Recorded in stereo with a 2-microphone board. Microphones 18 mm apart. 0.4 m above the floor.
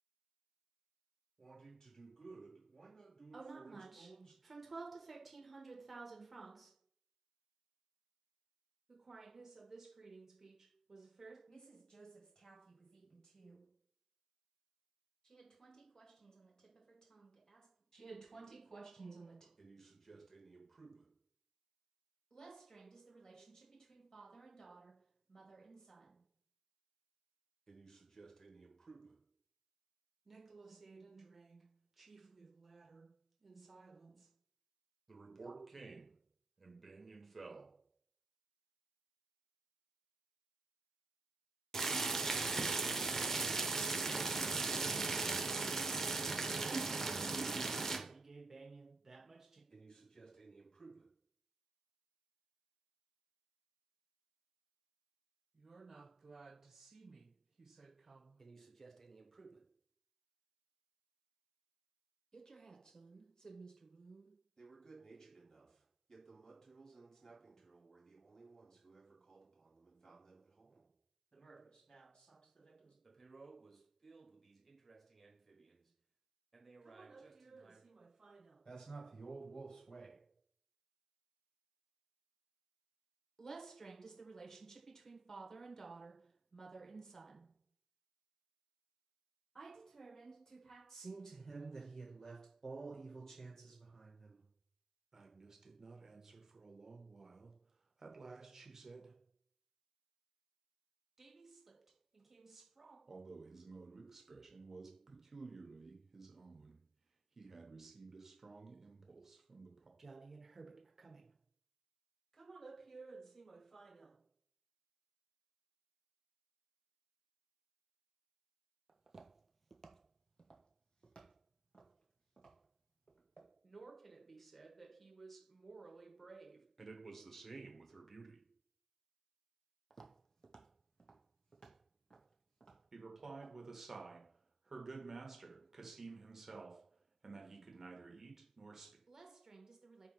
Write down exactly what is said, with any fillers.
Oh, not much. From twelve to thirteen hundred thousand francs. The quietness of this greeting speech was the first. Missus Joseph's taffy was eaten too. She had twenty questions on the tip of her tongue to ask. She had twenty questions on the tip. Can you suggest any improvement? Less strained is the relationship between father and daughter, mother and son. Can you suggest any improvement? Nicholas ate and drank, chiefly the latter, in silence. The report came, and Banyan fell. He gave Banyan that much chance. Can you suggest any improvement? You're not glad to see me, he said calmly. Can you suggest any improvement? Get your hat, son, said Mister Bloom. They were good-natured enough, yet the mud turtles and snapping turtle were the only ones who ever called upon them and found them at home. The murderers now sought the victims. The pirogue was filled with these interesting amphibians, and they arrived just in time. See my fine elf. That's not the old wolf's way. Less strained is the relationship between father and daughter, mother and son. I determined to pack. It seemed to him that he had left all evil chances behind him. Agnes did not answer for a long while. At last she said, Davy slipped and came sprawling. Although his mode of expression was peculiarly his own, he had received a strong impulse from the pop. Johnny and Herbert are coming. Come on up here and see my fine elf. Nor can it be said that he was morally brave. And it was the same with her beauty. He replied with a sigh, her good master, Cassim himself, and that he could neither eat nor speak. Less strained is the relation.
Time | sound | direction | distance
1.4 | a man speaking | 35° left (ahead or behind) | 1.6 m
3.3 | a woman speaking | centre (ahead or behind) | 0.9 m
8.9 | a woman speaking | 20° right (ahead or behind) | 0.9 m
11.5 | a woman speaking | 55° left (ahead or behind) | 1.8 m
15.2 | a woman speaking | 45° left (ahead or behind) | 1.3 m
17.9 | a woman speaking | 30° left (ahead or behind) | 2.5 m
19.6 | a man speaking | 25° left (ahead or behind) | 1.2 m
22.3 | a woman speaking | 40° left (ahead or behind) | 1.9 m
27.7 | a man speaking | 40° left (ahead or behind) | 1.3 m
30.2 | a woman speaking | centre (ahead or behind) | 1.4 m
35.1 | a man speaking | 10° left (ahead or behind) | 1.1 m
41.7 | boiling | 25° left (ahead or behind) | 0.6 m
48.1 | a man speaking | 10° right (ahead or behind) | 0.8 m
49.7 | a man speaking | 50° left (ahead or behind) | 2 m
55.5 | a woman speaking | 15° right (ahead or behind) | 1.6 m
58.4 | a man speaking | 25° left (ahead or behind) | 0.8 m
62.3 | a woman speaking | 45° left (ahead or behind) | 1.0 m
64.6 | a man speaking | 35° left (ahead or behind) | 2.0 m
71.3 | a man speaking | 70° left (ahead or behind) | 2 m
73.0 | a man speaking | 10° left (ahead or behind) | 1.3 m
76.8 | a woman speaking | 40° right (ahead or behind) | 1.6 m
78.7 | a man speaking | 50° left (ahead or behind) | 1.9 m
83.4 | a woman speaking | 30° left (ahead or behind) | 1.0 m
89.5 | a woman speaking | 35° left (ahead or behind) | 1.5 m
90.9 | a man speaking | 30° left (ahead or behind) | 1.0 m
95.1 | a man speaking | 25° right (ahead or behind) | 0.8 m
101.2 | a woman speaking | 10° right (ahead or behind) | 1.5 m
103.1 | a man speaking | 15° right (ahead or behind) | 0.9 m
110.0 | a man speaking | 10° right (ahead or behind) | 0.9 m
112.3 | a woman speaking | 30° left (ahead or behind) | 2 m
118.9 | footsteps | 40° right (ahead or behind) | 0.7 m
123.6 | a woman speaking | 15° left (ahead or behind) | 0.9 m
126.8 | a man speaking | 20° left (ahead or behind) | 0.8 m
129.9 | footsteps | 10° left (ahead or behind) | 0.5 m
132.9 | a man speaking | 20° right (ahead or behind) | 1.0 m
139.1 | a woman speaking | 25° right (ahead or behind) | 0.9 m